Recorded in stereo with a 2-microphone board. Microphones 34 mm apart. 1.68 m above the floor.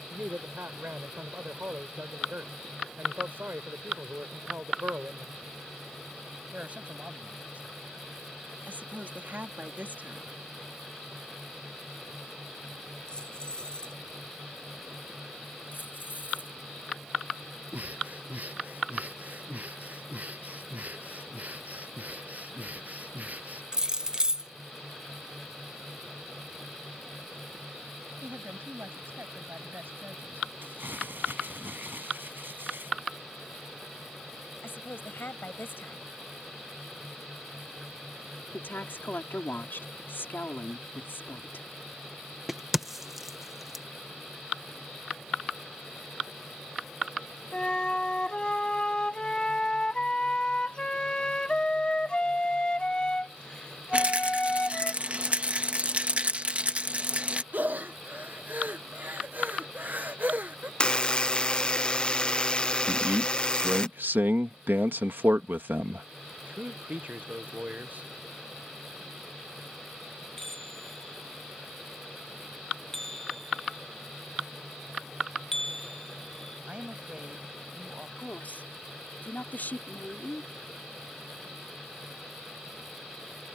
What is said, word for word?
He knew that the path ran in front of other hollows dug in the dirt, and he felt sorry for the people who were compelled to burrow in them. There are several monuments. I suppose they have by this time. Too much expected by the best judges. I suppose they had by this time. The tax collector watched, scowling with spite. Eat, drink, sing, dance, and flirt with them. True creatures, those lawyers. I am afraid you are horse. You're not the sheep, Marie.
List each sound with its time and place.
0.1 s a man speaking: 70° right (ahead or behind)
6.5 s a man speaking: 45° right (ahead or behind)
8.7 s a woman speaking: 55° right (ahead or behind)
13.1 s keys jangling: 25° left (ahead or behind)
15.7 s keys jangling: 80° left
17.7 s breathing: 55° right (ahead or behind)
23.7 s keys jangling: 20° right (ahead or behind)
28.2 s a woman speaking: 85° right
30.6 s crumpling: 75° right (ahead or behind)
34.6 s a woman speaking: 85° left
38.5 s a woman speaking: 80° left
42.5 s a crack: 10° right (ahead or behind)
47.5 s a flute: 25° left (ahead or behind)
53.9 s a rattle: 40° right (ahead or behind)
57.5 s breathing: 55° right (ahead or behind)
60.8 s a buzzer: 25° left (ahead or behind)
62.9 s a man speaking: 80° right
66.5 s a man speaking: 55° right (ahead or behind)
70.4 s a chime: 15° left (ahead or behind)
76.7 s a woman speaking: 30° right (ahead or behind)
78.2 s a woman speaking: 55° left (ahead or behind)